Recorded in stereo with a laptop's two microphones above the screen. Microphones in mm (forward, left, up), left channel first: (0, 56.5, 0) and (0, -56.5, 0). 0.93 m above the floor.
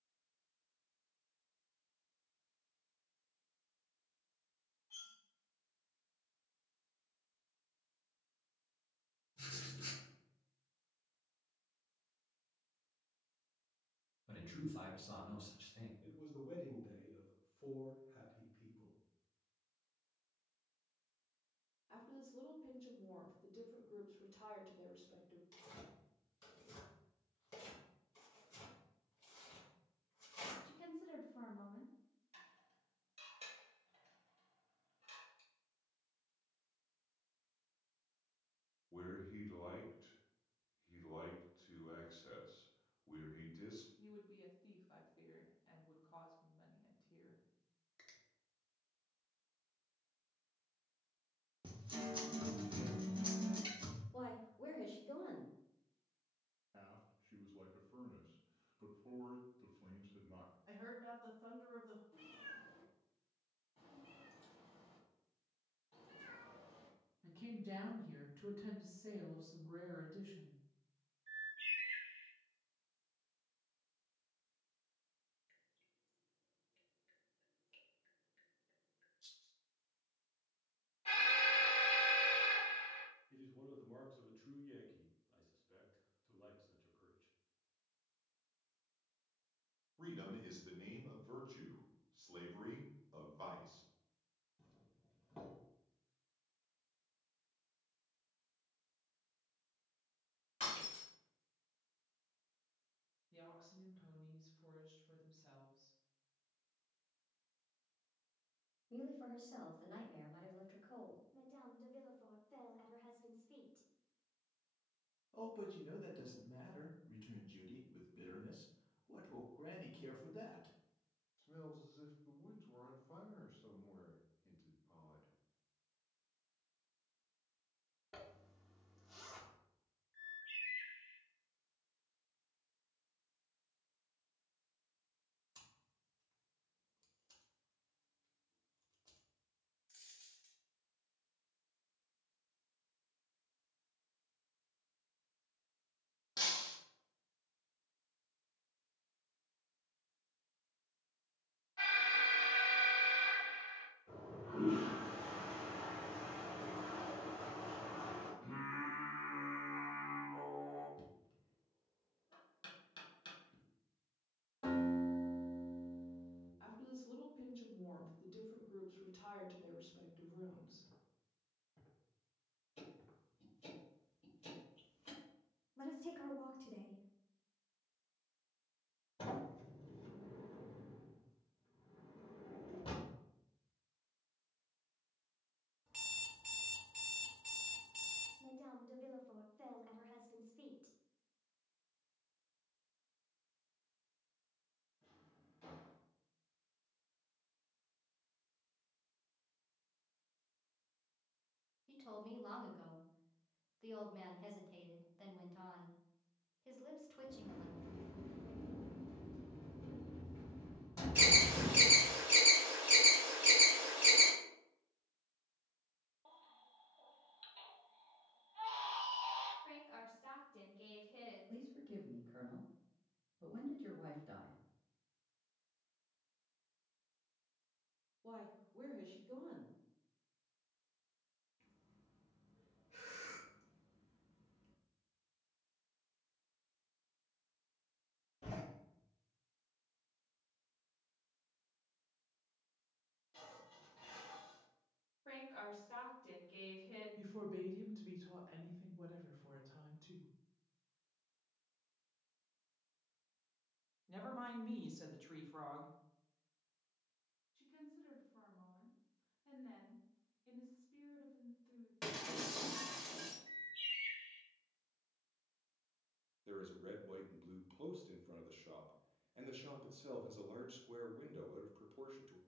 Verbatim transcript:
But in truth, I saw no such thing. It was the wedding day of four happy people. After this little pinch of warmth, the different groups retired to their respective... She considered for a moment. Where he liked, he liked to access. Where he dis... He would be a thief, I fear, and would cost me many a tear. Why, where has she gone? Aft, she was like a furnace, but forward, the flames had not... I heard not the thunder of the... I came down here to attend a sale of some rare edition. It is one of the marks of a true Yankee, I suspect, to like such a perch. Freedom is the name of virtue, slavery of vice. The oxen and ponies foraged for themselves. Merely for herself, the nightmare might have left her cold. Madame de Villefort fell at her husband's feet. Oh, but you know that doesn't matter, returned Judy with bitterness. What will Granny care for that? Smells as if the woods were on fire somewhere, hinted Pod. After this little pinch of warmth, the different groups retired to their respective rooms. Let us take our walk today. Madame de Villefort fell at her husband's feet. He told me long ago. The old man hesitated, then went on, his lips twitching a little. Frank R. Stockton gave his... Please forgive me, Colonel, but when did your wife die? Why, where has she gone? Frank R. Stockton gave his... He forbade him to be taught anything whatever for a time, too. Never mind me, said the tree frog. She considered for a moment, and then, in a spirit of enthusiasm... There is a red, white, and blue post in front of the shop, and the shop itself has a large square window out of proportion to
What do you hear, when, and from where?
4.9 s cutlery clinking: 25° left (ahead or behind), 1.1 m
9.4 s writing: 40° left (ahead or behind), 1.9 m
14.3 s a man speaking: 55° left (ahead or behind), 1.3 m
16.0 s a man speaking: 50° left (ahead or behind), 1.3 m
21.9 s a woman speaking: 60° left (ahead or behind), 1.6 m
25.5 s tearing paper: 35° left (ahead or behind), 1.9 m
30.6 s a woman speaking: 40° left (ahead or behind), 0.6 m
32.3 s dishes clattering: 75° right (ahead or behind), 0.7 m
35.4 s chewing: 25° left (ahead or behind), 0.8 m
38.9 s a man speaking: 35° left (ahead or behind), 0.7 m
44.0 s a woman speaking: 45° left (ahead or behind), 0.5 m
48.0 s a finger snap: 10° left (ahead or behind), 0.6 m
51.6 s a guitar: 45° right (ahead or behind), 0.6 m
54.1 s a woman speaking: 65° left (ahead or behind), 1.7 m
56.7 s a man speaking: 40° right (ahead or behind), 0.7 m
60.7 s a woman speaking: 30° right (ahead or behind), 0.8 m
62.1 s a cat meowing: 75° left (ahead or behind), 1.3 m
67.2 s a woman speaking: 20° right (ahead or behind), 0.9 m
71.3 s a bird: 70° left (ahead or behind), 1.9 m
75.5 s dripping: 10° right (ahead or behind), 1.1 m
79.2 s a rattle: 5° right (ahead or behind), 0.6 m
81.0 s an alarm: 65° left (ahead or behind), 1.6 m
83.3 s a man speaking: 15° left (ahead or behind), 1.0 m
90.0 s a man speaking: 40° right (ahead or behind), 0.8 m
94.6 s a doorbell: 5° right (ahead or behind), 1.4 m
100.6 s breaking glass: 65° left (ahead or behind), 2.0 m
103.3 s a woman speaking: 15° left (ahead or behind), 1.2 m
108.9 s a woman speaking: 45° left (ahead or behind), 1.3 m
111.3 s a woman speaking: 10° left (ahead or behind), 0.9 m
115.3 s a man speaking: 45° left (ahead or behind), 1.2 m
121.4 s a man speaking: 25° left (ahead or behind), 1.0 m
128.1 s a zipper: centre (ahead or behind), 0.9 m
130.1 s a bird: 5° left (ahead or behind), 1.2 m
135.6 s scissors: 35° right (ahead or behind), 0.6 m
139.9 s a dropped coin: 10° left (ahead or behind), 1.1 m
146.4 s breaking glass: 40° left (ahead or behind), 0.6 m
151.8 s an alarm: 35° left (ahead or behind), 0.7 m
154.1 s a toilet flushing: 30° left (ahead or behind), 1.9 m
158.4 s singing: 30° left (ahead or behind), 1.8 m
161.0 s knocking: 45° left (ahead or behind), 0.6 m
164.6 s a guitar: 55° left (ahead or behind), 1.5 m
166.6 s a woman speaking: 55° left (ahead or behind), 1.2 m
170.8 s footsteps: 35° left (ahead or behind), 2.0 m; by 173.2 s 15° left (ahead or behind), 0.9 m
172.8 s ticking: 70° left (ahead or behind), 1.7 m
175.8 s a woman speaking: 20° left (ahead or behind), 0.6 m
179.2 s a sliding door: 50° left (ahead or behind), 0.9 m
185.9 s an alarm clock: 5° right (ahead or behind), 0.7 m
188.4 s a woman speaking: 15° right (ahead or behind), 0.5 m
195.0 s a drawer: 25° left (ahead or behind), 1.2 m
201.9 s a woman speaking: centre (ahead or behind), 0.7 m
207.3 s a sliding door: 30° left (ahead or behind), 1.1 m
211.2 s an alarm: 15° right (ahead or behind), 0.7 m
216.2 s a baby crying: 80° right, 0.7 m
219.6 s a woman speaking: 55° left (ahead or behind), 1.4 m
221.5 s a man speaking: 45° right (ahead or behind), 1.0 m
228.2 s a woman speaking: 40° right (ahead or behind), 0.9 m
231.6 s breathing: 75° left (ahead or behind), 0.8 m
238.4 s a door slam: 75° left (ahead or behind), 1.8 m
243.3 s dishes clattering: 55° left (ahead or behind), 1.6 m
245.2 s a woman speaking: 60° left (ahead or behind), 1.6 m
247.2 s a woman speaking: 30° right (ahead or behind), 0.6 m
254.1 s a woman speaking: 5° right (ahead or behind), 1.0 m
257.6 s a woman speaking: 50° left (ahead or behind), 1.4 m
262.0 s breaking glass: centre (ahead or behind), 0.9 m
263.5 s a bird: 60° right (ahead or behind), 1.0 m
266.5 s a man speaking: 65° right (ahead or behind), 0.6 m